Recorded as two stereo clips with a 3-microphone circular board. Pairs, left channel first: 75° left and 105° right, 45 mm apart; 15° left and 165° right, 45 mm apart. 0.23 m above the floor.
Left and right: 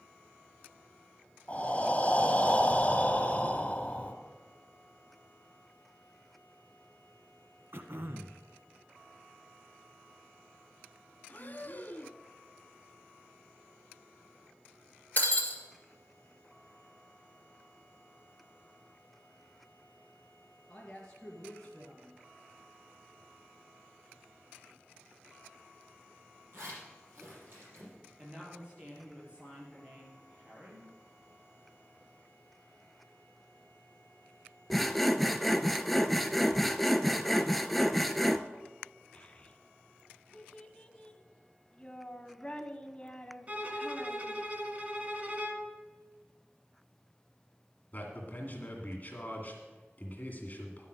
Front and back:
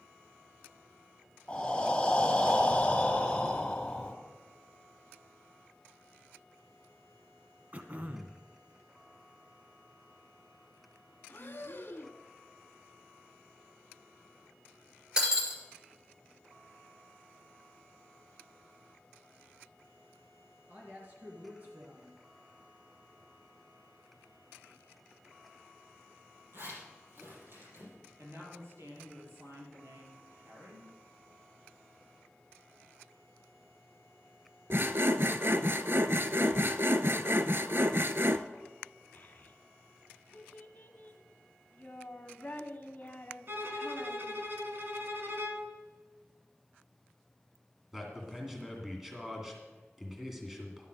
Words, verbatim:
That screw lids fit on. And notwithstanding you had signed the name Harry? You're running out of time. That the pensioner be charged in case he should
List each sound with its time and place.
1.5 s breathing: 55° left, 1.3 m
7.7 s throat clearing: 115° right, 0.9 m
11.3 s breathing: 40° left, 0.7 m
15.2 s breaking glass: 120° left, 2.5 m
20.7 s a woman speaking: 150° left, 2.5 m
26.5 s a zipper: 140° right, 5.5 m
28.2 s a woman speaking: 165° right, 5 m
34.7 s sawing: 160° left, 0.6 m
39.1 s a child speaking: 25° left, 0.9 m
43.5 s a violin: 155° right, 1.5 m
47.9 s a man speaking: 115° left, 2.5 m